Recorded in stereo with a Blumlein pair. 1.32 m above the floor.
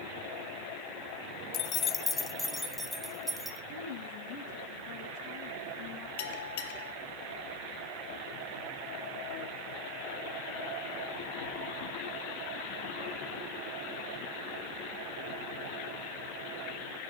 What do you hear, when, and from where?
1.5 s keys jangling: 40° left, 0.5 m; by 3.6 s straight ahead, 2 m
3.7 s a woman speaking: 45° left, 8.5 m
6.2 s a bell: 55° left, 1.5 m